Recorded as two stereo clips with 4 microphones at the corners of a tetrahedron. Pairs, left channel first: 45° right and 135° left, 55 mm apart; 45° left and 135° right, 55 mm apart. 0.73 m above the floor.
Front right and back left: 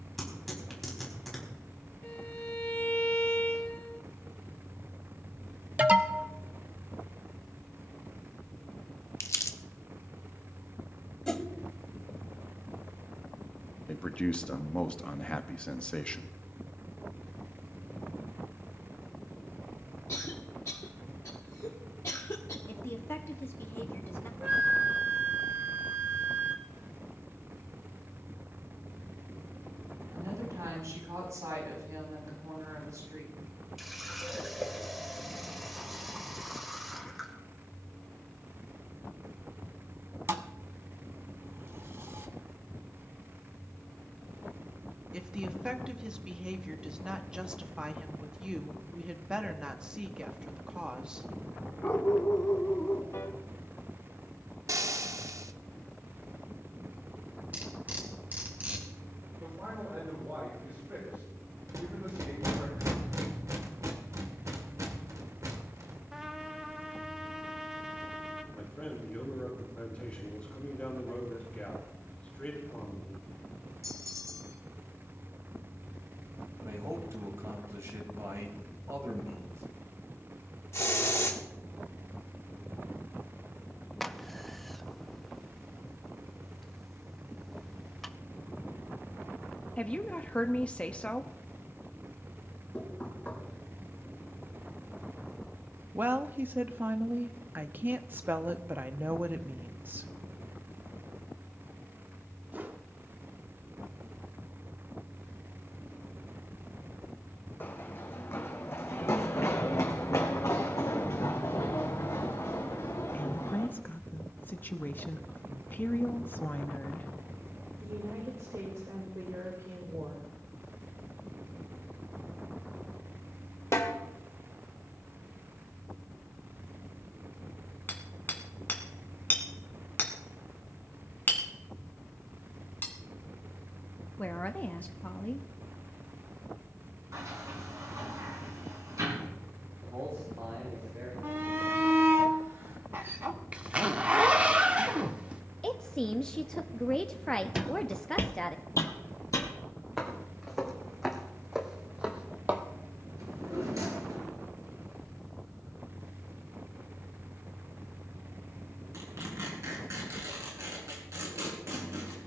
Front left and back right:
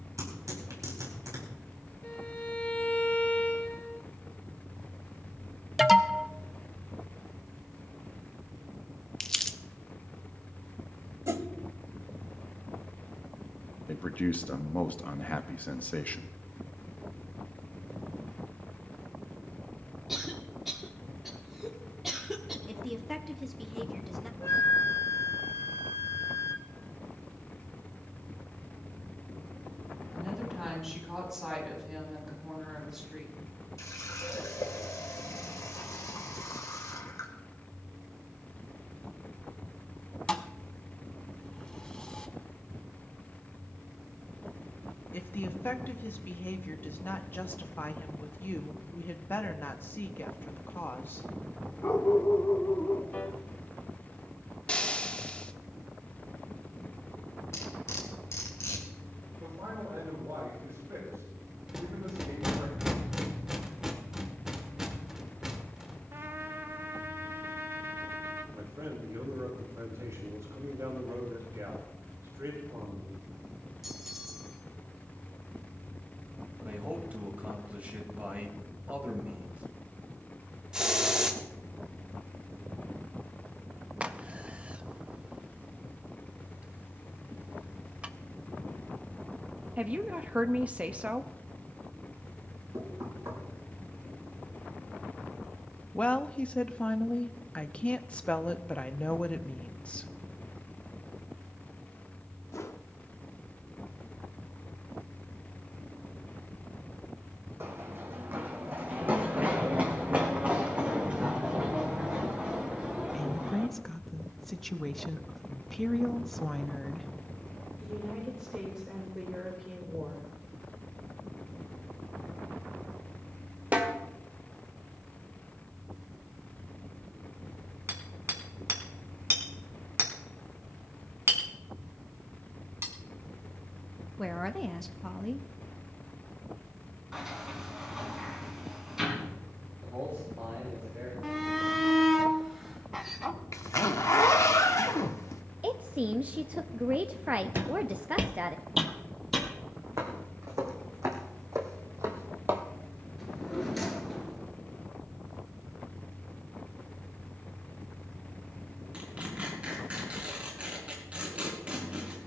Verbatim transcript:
It produced a most unhappy sensation. If the effect of his behavior does not... Another time, she caught sight of him at the corner of a street. If the effect of his behavior does not justify him with you, we had better not seek after the cause. The final end of life is fixed, even the state of pregnancy. My friend, the owner of the plantation, was coming down the road at a gallop, straight upon me. I hope to accomplish it by other means. Have you not heard me say so? Well, he said finally, I can't spell it, but I know what it means. And Prince got the situation of imperial swineherd. The United States and the European War. Where are they? Asked Polly. Coal supply was very... It seems she took great fright or disgust at it.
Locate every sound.
0.2 s tearing paper: 135° right, 4.5 m
2.0 s a violin: 5° right, 2 m
5.8 s an alarm: 145° left, 0.7 m
9.2 s crumpling: 30° right, 0.8 m
11.3 s a whoosh: 125° right, 0.9 m
13.9 s a man speaking: 5° left, 0.9 m
20.1 s a cough: 50° right, 1.7 m
22.7 s a woman speaking: 50° right, 1.1 m
24.4 s a flute: 70° left, 1.2 m
30.1 s a woman speaking: 145° left, 5.5 m
33.8 s a running tap: 45° left, 2 m
40.3 s a thud: 115° left, 0.8 m
45.1 s a woman speaking: 65° left, 1.1 m
51.8 s a dog barking: 5° left, 1.9 m
53.1 s a piano: 15° right, 1.2 m
54.7 s frying: 115° left, 0.6 m
57.5 s cutlery clinking: 75° left, 3 m
59.4 s a man speaking: 170° right, 8 m
61.7 s a rattle: 145° left, 2.0 m
66.1 s a trumpet: 150° right, 1.1 m
68.5 s a man speaking: 115° right, 4 m
73.8 s a bell: 140° left, 1.5 m
76.6 s a man speaking: 165° left, 3 m
80.7 s a hiss: 60° right, 1.9 m
84.0 s a crack: 125° right, 0.6 m
89.8 s a woman speaking: 90° right, 0.7 m
92.7 s knocking: 115° right, 7 m
95.9 s a woman speaking: 100° left, 0.8 m
102.5 s a whoosh: 75° left, 0.7 m
107.6 s running footsteps: 95° right, 1.9 m; by 113.7 s 65° right, 4.5 m
113.1 s a woman speaking: 40° right, 0.8 m
117.8 s a woman speaking: 150° left, 2.5 m
123.7 s a snare drum: 75° right, 1.5 m
127.9 s hammering: 95° right, 2 m
134.2 s a woman speaking: 35° right, 0.6 m
137.1 s a sliding door: 145° left, 4.5 m
139.8 s a man speaking: 170° left, 4 m
141.2 s a shout: 140° left, 1.5 m
143.5 s a zipper: 70° left, 0.8 m
145.6 s a woman speaking: 105° right, 0.6 m
147.6 s footsteps: 155° right, 1.0 m; by 149.5 s 45° right, 2.5 m
150.0 s footsteps: 135° right, 3.5 m; by 152.6 s straight behind, 1.3 m
153.2 s a drawer: 130° left, 5 m
158.9 s tearing paper: 160° left, 5 m